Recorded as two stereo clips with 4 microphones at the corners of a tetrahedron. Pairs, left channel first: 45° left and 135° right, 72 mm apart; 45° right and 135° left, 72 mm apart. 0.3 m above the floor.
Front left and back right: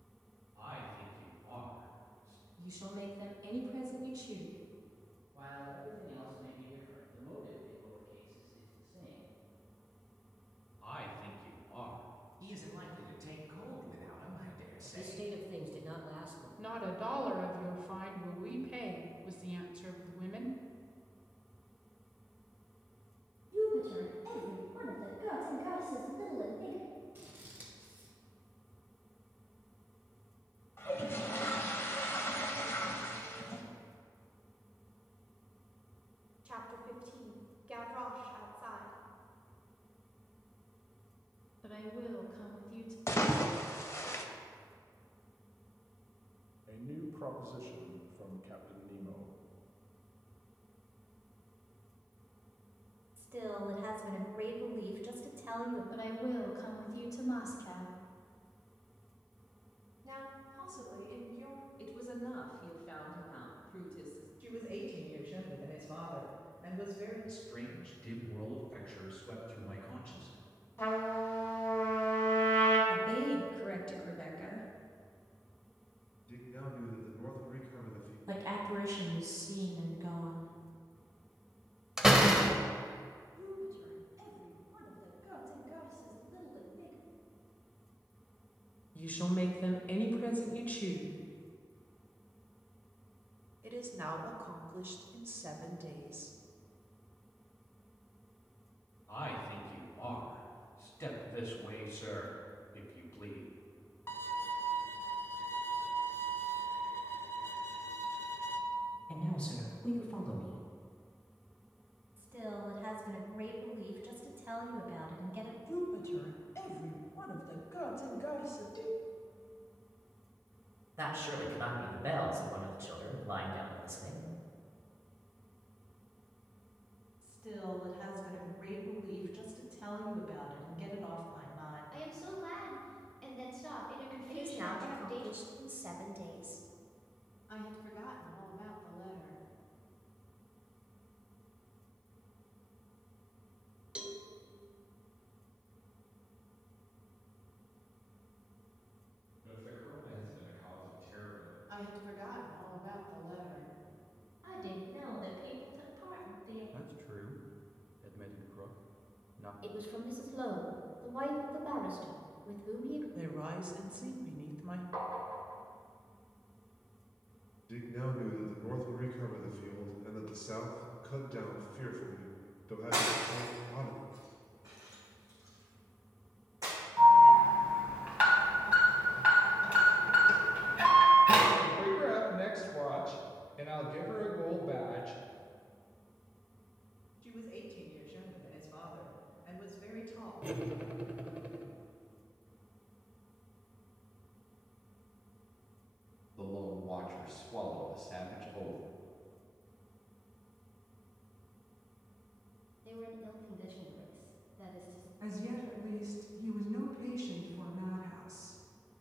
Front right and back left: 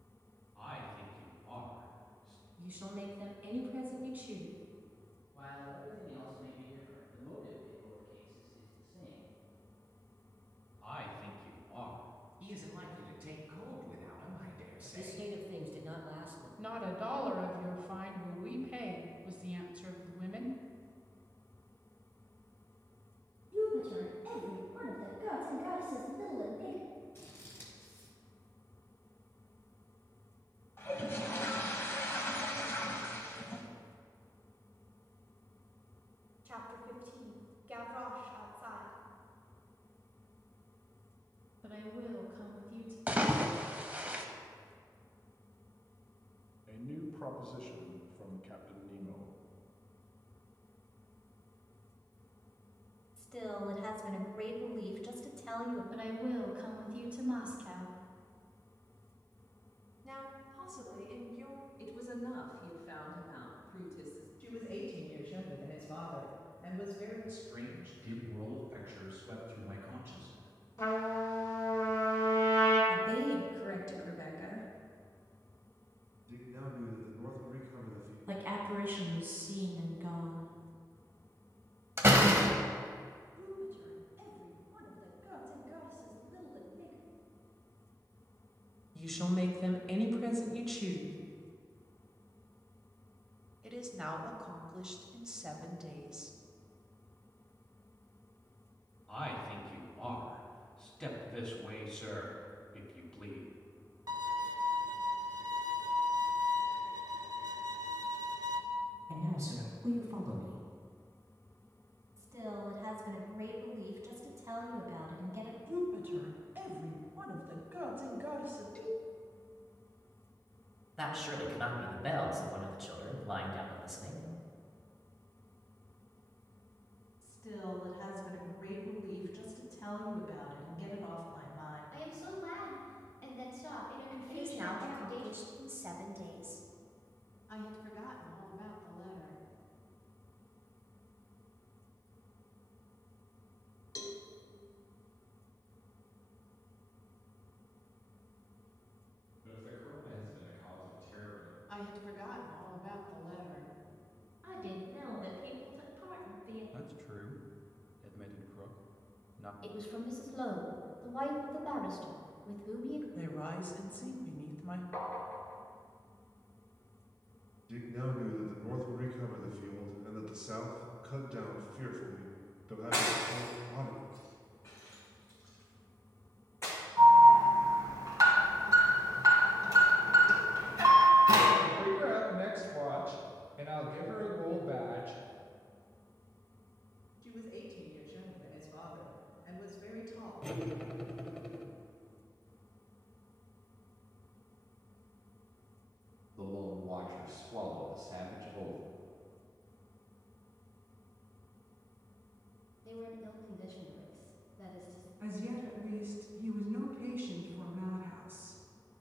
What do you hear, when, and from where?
0.6 s a man speaking: 125° right, 2 m
2.6 s a woman speaking: 160° right, 2 m
5.3 s a man speaking: 105° right, 2 m
10.8 s a man speaking: 5° right, 1.3 m
12.4 s a man speaking: 160° right, 2.5 m
14.8 s a man speaking: 170° left, 1.3 m
16.6 s a woman speaking: 170° left, 1.0 m
23.5 s a woman speaking: 160° right, 2 m
27.1 s scissors: 85° right, 1.6 m
30.8 s a toilet flushing: straight ahead, 0.8 m
36.5 s a woman speaking: 165° left, 1.1 m
41.6 s a woman speaking: 110° left, 1.2 m
43.1 s a splash: 75° left, 0.7 m
46.7 s a man speaking: 115° right, 1.2 m
53.2 s a woman speaking: 120° right, 1.2 m
55.9 s a woman speaking: 65° left, 1.4 m
60.0 s a woman speaking: 135° right, 2.5 m
61.8 s a woman speaking: 20° right, 1.7 m
64.4 s a woman speaking: 95° right, 1.2 m
67.2 s a man speaking: 105° left, 1.7 m
70.8 s a trumpet: 10° right, 2.5 m
72.9 s a woman speaking: 30° right, 1.7 m
76.3 s a man speaking: 105° left, 2 m
78.3 s a woman speaking: 170° right, 2 m
82.0 s a door slam: 145° left, 1.1 m
83.4 s a woman speaking: 165° right, 3 m
89.0 s a woman speaking: 35° left, 0.9 m
93.6 s a woman speaking: 155° right, 0.9 m
99.1 s a man speaking: 25° left, 1.4 m
104.1 s a violin: 100° left, 0.6 m
109.1 s a man speaking: 115° left, 2.5 m
112.2 s a woman speaking: 170° left, 1.9 m
115.7 s a woman speaking: 80° left, 1.4 m
118.8 s a cowbell: 25° left, 1.5 m
121.0 s a man speaking: 140° right, 1.8 m
127.2 s a woman speaking: 65° right, 2 m
131.9 s a woman speaking: 35° right, 1.1 m
134.3 s a woman speaking: 175° left, 1.2 m
137.5 s a woman speaking: 10° right, 1.4 m
143.9 s a cowbell: 60° right, 0.8 m
149.4 s a man speaking: 90° right, 2.5 m
151.7 s a woman speaking: 120° right, 2 m
154.4 s a woman speaking: 165° right, 2.5 m
156.7 s a man speaking: 145° right, 0.9 m
159.6 s a woman speaking: 105° right, 1.5 m
163.2 s a woman speaking: 80° right, 0.9 m
164.9 s tapping: 105° right, 1.2 m
167.7 s a man speaking: 80° left, 1.1 m
172.9 s breaking glass: 95° right, 2.5 m
177.0 s an alarm: 155° left, 1.8 m
181.6 s a woman speaking: 115° left, 1.2 m
187.2 s a woman speaking: 25° right, 3 m
190.4 s cutlery clinking: 115° right, 0.7 m
196.4 s a man speaking: 125° left, 1.8 m
202.8 s a woman speaking: 75° right, 2.5 m
205.2 s a woman speaking: 170° right, 2.5 m